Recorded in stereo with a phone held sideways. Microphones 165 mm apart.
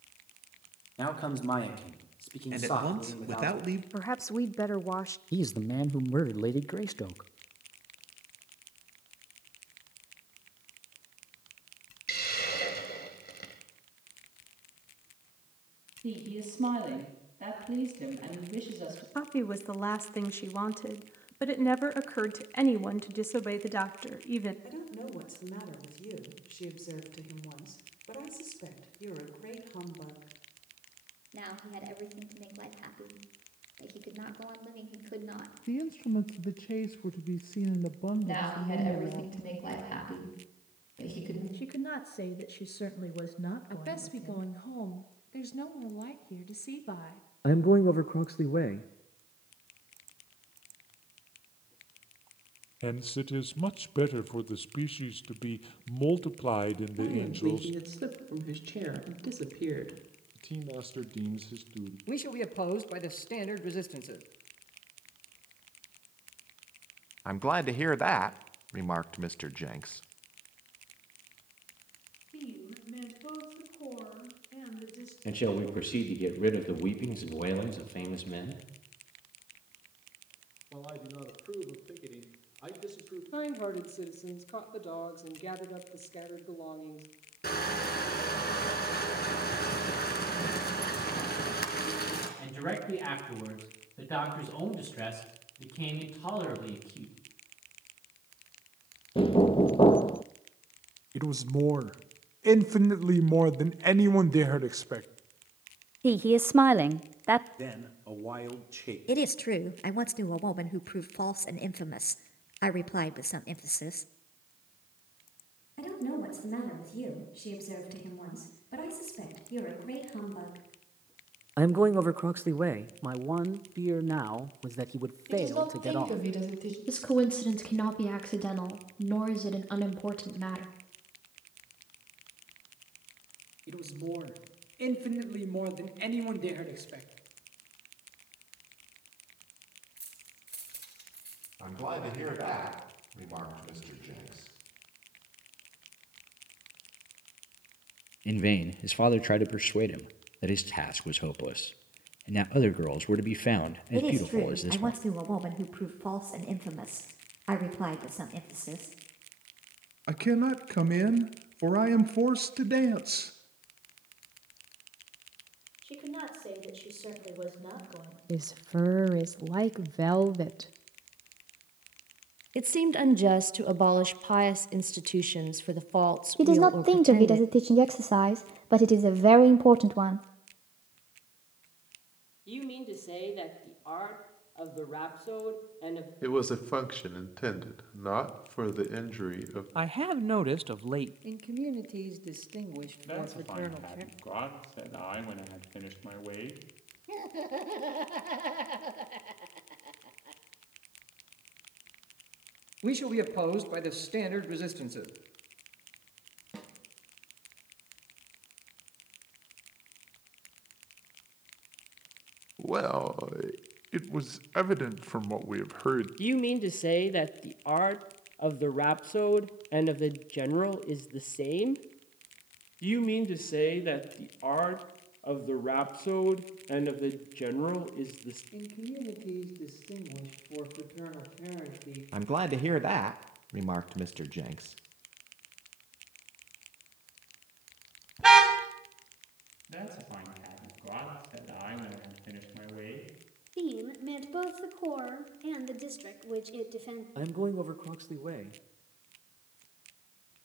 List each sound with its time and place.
1.0 s a man speaking: 25° left (ahead or behind), 3 m; by 3.5 s 40° left (ahead or behind), 4 m
2.5 s a man speaking: 70° right (ahead or behind), 1.5 m
3.9 s a woman speaking: 20° left (ahead or behind), 0.8 m
5.3 s a man speaking: 20° left (ahead or behind), 0.6 m
12.1 s a hiss: 70° left (ahead or behind), 2.5 m
16.0 s a woman speaking: 55° right (ahead or behind), 9 m
19.1 s a woman speaking: 15° left (ahead or behind), 1.5 m
24.6 s a woman speaking: 60° left (ahead or behind), 5 m
31.3 s a woman speaking: 70° right (ahead or behind), 3.5 m
35.7 s a woman speaking: 60° left (ahead or behind), 0.9 m
38.2 s a woman speaking: 55° left (ahead or behind), 9.5 m
41.5 s a woman speaking: 80° left, 1.3 m
43.7 s a woman speaking: 80° left, 1.6 m
47.4 s a man speaking: 80° left, 0.6 m
52.8 s a man speaking: 35° left (ahead or behind), 0.8 m
57.0 s a woman speaking: 85° right, 3 m
60.4 s a man speaking: 35° right (ahead or behind), 1.4 m
62.1 s a man speaking: 60° left (ahead or behind), 1.4 m
67.2 s a man speaking: 10° left (ahead or behind), 0.7 m
72.3 s a woman speaking: 45° left (ahead or behind), 10 m
75.2 s a man speaking: 55° left (ahead or behind), 2.5 m
80.7 s a man speaking: 5° right (ahead or behind), 3.5 m
83.3 s a woman speaking: 40° left (ahead or behind), 2.5 m
87.4 s crushing: 75° left (ahead or behind), 3.5 m
92.4 s a man speaking: 15° left (ahead or behind), 6.5 m
99.2 s knocking: 35° left (ahead or behind), 0.5 m
101.2 s a man speaking: 20° right (ahead or behind), 0.8 m
106.0 s a woman speaking: 15° right (ahead or behind), 0.6 m
107.6 s a man speaking: 15° right (ahead or behind), 2 m
109.1 s a woman speaking: 70° left (ahead or behind), 0.8 m
115.8 s a woman speaking: 70° left (ahead or behind), 8.5 m
121.6 s a man speaking: 15° right (ahead or behind), 0.8 m
123.0 s a man speaking: 20° right (ahead or behind), 0.7 m
125.3 s a woman speaking: 50° right (ahead or behind), 5.5 m
126.9 s a woman speaking: 10° left (ahead or behind), 2 m
133.7 s a man speaking: 75° right (ahead or behind), 3 m
140.0 s keys jangling: 85° left, 4 m
141.6 s a man speaking: 50° right (ahead or behind), 8 m
148.2 s a man speaking: 60° left (ahead or behind), 0.7 m
153.9 s a woman speaking: 10° right (ahead or behind), 1.9 m
160.1 s a man speaking: 75° right (ahead or behind), 1.1 m
165.8 s a woman speaking: 35° right (ahead or behind), 4 m
168.3 s a woman speaking: 25° right (ahead or behind), 0.5 m
172.6 s a woman speaking: 55° right (ahead or behind), 1.0 m
176.4 s a woman speaking: 35° right (ahead or behind), 0.6 m
182.5 s a man speaking: 40° left (ahead or behind), 3 m
186.2 s a man speaking: 5° left (ahead or behind), 1.7 m
189.8 s a man speaking: 35° right (ahead or behind), 0.6 m
191.2 s a man speaking: 60° right (ahead or behind), 1.7 m
193.1 s a man speaking: 40° left (ahead or behind), 3 m
197.1 s laughter: 55° right (ahead or behind), 2.5 m
202.8 s a man speaking: 75° right (ahead or behind), 2 m
206.5 s a snare drum: centre (ahead or behind), 3.5 m
212.6 s a man speaking: centre (ahead or behind), 0.9 m
216.2 s a man speaking: 55° left (ahead or behind), 0.8 m
222.8 s a man speaking: 60° left (ahead or behind), 1.7 m
228.5 s a man speaking: 65° left (ahead or behind), 2.5 m
232.1 s a man speaking: 40° right (ahead or behind), 0.8 m
238.2 s a car horn: 5° right (ahead or behind), 3.5 m
239.7 s a man speaking: 70° right (ahead or behind), 7.5 m
243.6 s a woman speaking: 35° right (ahead or behind), 3 m
247.2 s a man speaking: 50° right (ahead or behind), 1.7 m